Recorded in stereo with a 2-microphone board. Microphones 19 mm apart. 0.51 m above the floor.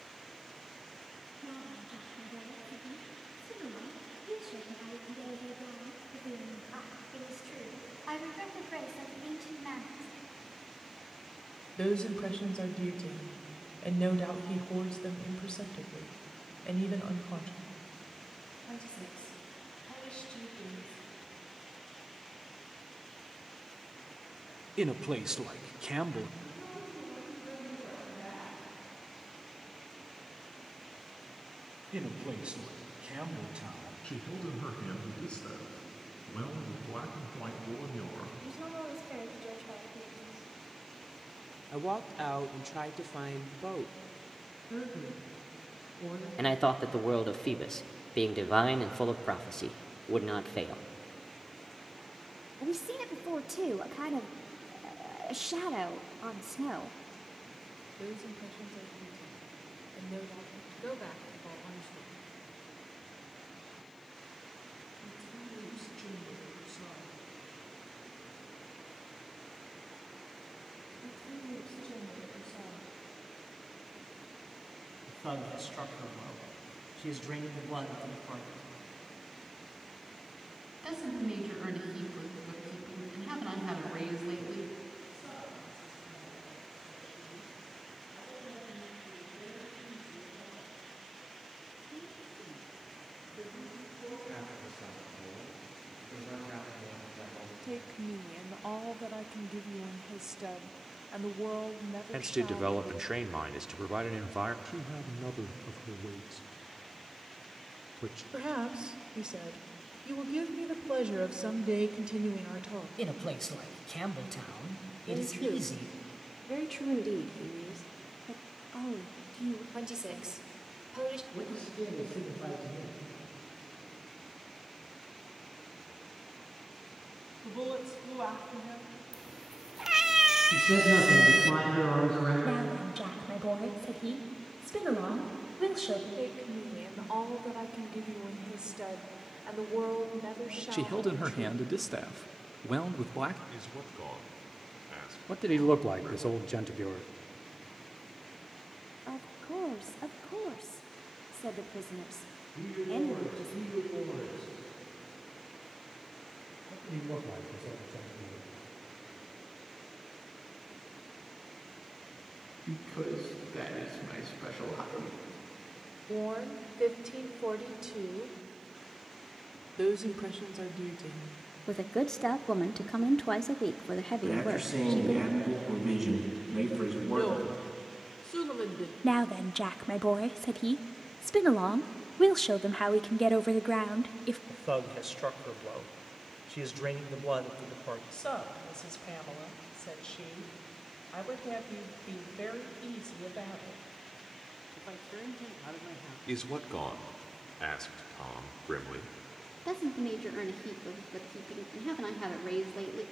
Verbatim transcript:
Those impressions are dear to him, and no doubt he hoards them imperceptibly, and even unconsciously. twenty-six. Hellish Jews. In a place like Campbell. In a place like Campbelltown. She held in her hand the distaff, wound with black and white woolen yarn. There's not always fair to judge by appearance. I walked out and tried to find the boat. And I thought that the world of Phoebus, being divine and full of prophecy, would not fail. We've seen it before, too, a kind of uh, a shadow on snow. Those impressions are easy, and no doubt go back and fall punishment. The thug has struck her well. She is draining the blood from the front. Doesn't the Major earn a heap with bookkeeping, and haven't I had a raise lately? Take me and all that I can give you in his stead, and the world never Hence to develop and train mind is to provide an environment to have another of her ways. Which perhaps, he said, you will give me the pleasure of some day continuing our talk. In a place like Campbelltown, it is true. Easy. Very true indeed, he mused. But, oh, do you... twenty-six. Polish... Witness skin will signify to him. The bullets flew after him. He said nothing, but twined her arms around him. Now then, Jack, my boy, said he. Spin along. We'll show you. Take me and all that I can give you in his stead, and the world never shall. She held in her hand a distaff, wound with black. Is what gone? Asked. What did he look like, this old gent of yours? Of course, of course, said the prisoners. And the prisoners. What did he look like, this old gent of yours? Because that is my special hobby. Born fifteen forty-two. Those impressions are dear to him. With a good stout woman to come in twice a week for the heavier work. After seeing the ample provision made for his work. No. Suleiman did. Now then, Jack, my boy, said he, spin along. We'll show them how we can get over the ground. If the thug has struck her blow, she is draining the blood of the departed. So, Missus Pamela, said she, I would have you be very easy about it. If I turned him out of my house... Is what gone? Asked Tom grimly. Doesn't the Major earn a heap of bookkeeping, and haven't I had a raise lately?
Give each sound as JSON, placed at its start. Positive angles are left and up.
{"t": 1.4, "sound": "a woman speaking", "side_deg": -15, "distance_m": 6.0}
{"t": 6.7, "sound": "a woman speaking", "side_deg": -5, "distance_m": 4.0}
{"t": 11.8, "sound": "a woman speaking", "side_deg": 55, "distance_m": 2.5}
{"t": 18.7, "sound": "a woman speaking", "side_deg": 75, "distance_m": 4.5}
{"t": 24.8, "sound": "a man speaking", "side_deg": -30, "distance_m": 1.0}
{"t": 26.4, "sound": "a woman speaking", "side_deg": 70, "distance_m": 8.0}
{"t": 31.9, "sound": "a man speaking", "side_deg": -70, "distance_m": 2.5}
{"t": 34.0, "sound": "a man speaking", "side_deg": 75, "distance_m": 5.0}
{"t": 38.4, "sound": "a woman speaking", "side_deg": -20, "distance_m": 3.0}
{"t": 41.7, "sound": "a woman speaking", "side_deg": -5, "distance_m": 0.9}
{"t": 44.7, "sound": "a woman speaking", "side_deg": 70, "distance_m": 4.5}
{"t": 46.4, "sound": "a man speaking", "side_deg": 30, "distance_m": 1.0}
{"t": 52.6, "sound": "a woman speaking", "side_deg": -10, "distance_m": 0.7}
{"t": 58.0, "sound": "a woman speaking", "side_deg": -25, "distance_m": 2.0}
{"t": 60.7, "sound": "a woman speaking", "side_deg": 60, "distance_m": 2.0}
{"t": 65.0, "sound": "a woman speaking", "side_deg": 10, "distance_m": 4.5}
{"t": 71.0, "sound": "a woman speaking", "side_deg": 50, "distance_m": 3.0}
{"t": 75.1, "sound": "a man speaking", "side_deg": 0, "distance_m": 4.5}
{"t": 80.8, "sound": "a woman speaking", "side_deg": -30, "distance_m": 5.0}
{"t": 85.1, "sound": "a woman speaking", "side_deg": 40, "distance_m": 7.0}
{"t": 91.9, "sound": "a woman speaking", "side_deg": -5, "distance_m": 6.0}
{"t": 94.3, "sound": "a man speaking", "side_deg": 25, "distance_m": 9.0}
{"t": 97.6, "sound": "a woman speaking", "side_deg": -25, "distance_m": 0.7}
{"t": 102.1, "sound": "a man speaking", "side_deg": -30, "distance_m": 1.0}
{"t": 104.7, "sound": "a man speaking", "side_deg": -10, "distance_m": 1.0}
{"t": 108.3, "sound": "a woman speaking", "side_deg": -55, "distance_m": 1.6}
{"t": 113.0, "sound": "a man speaking", "side_deg": 20, "distance_m": 1.9}
{"t": 115.1, "sound": "a woman speaking", "side_deg": 5, "distance_m": 1.1}
{"t": 118.3, "sound": "a woman speaking", "side_deg": 25, "distance_m": 1.2}
{"t": 119.7, "sound": "a woman speaking", "side_deg": -35, "distance_m": 2.0}
{"t": 121.3, "sound": "a man speaking", "side_deg": 65, "distance_m": 7.0}
{"t": 127.4, "sound": "a woman speaking", "side_deg": -15, "distance_m": 3.0}
{"t": 129.1, "sound": "a cat meowing", "side_deg": -25, "distance_m": 0.6}
{"t": 130.5, "sound": "a man speaking", "side_deg": 45, "distance_m": 4.0}
{"t": 132.4, "sound": "a woman speaking", "side_deg": 0, "distance_m": 1.8}
{"t": 136.2, "sound": "a woman speaking", "side_deg": -50, "distance_m": 2.0}
{"t": 140.7, "sound": "a man speaking", "side_deg": 0, "distance_m": 0.8}
{"t": 143.5, "sound": "a man speaking", "side_deg": -40, "distance_m": 1.8}
{"t": 145.3, "sound": "a man speaking", "side_deg": 30, "distance_m": 0.9}
{"t": 149.1, "sound": "a woman speaking", "side_deg": 25, "distance_m": 0.9}
{"t": 152.6, "sound": "a man speaking", "side_deg": 45, "distance_m": 6.0}
{"t": 156.7, "sound": "a man speaking", "side_deg": -25, "distance_m": 3.0}
{"t": 162.7, "sound": "a man speaking", "side_deg": 30, "distance_m": 5.5}
{"t": 166.1, "sound": "a woman speaking", "side_deg": -30, "distance_m": 1.8}
{"t": 169.8, "sound": "a woman speaking", "side_deg": -20, "distance_m": 1.3}
{"t": 171.7, "sound": "a woman speaking", "side_deg": 35, "distance_m": 0.8}
{"t": 174.2, "sound": "a man speaking", "side_deg": -10, "distance_m": 6.0}
{"t": 177.0, "sound": "a woman speaking", "side_deg": 40, "distance_m": 1.5}
{"t": 179.0, "sound": "a woman speaking", "side_deg": 15, "distance_m": 0.6}
{"t": 184.5, "sound": "a man speaking", "side_deg": -10, "distance_m": 1.6}
{"t": 188.1, "sound": "a woman speaking", "side_deg": 45, "distance_m": 2.5}
{"t": 194.8, "sound": "a man speaking", "side_deg": 15, "distance_m": 1.4}
{"t": 196.3, "sound": "a man speaking", "side_deg": 30, "distance_m": 1.5}
{"t": 199.7, "sound": "a woman speaking", "side_deg": 30, "distance_m": 1.3}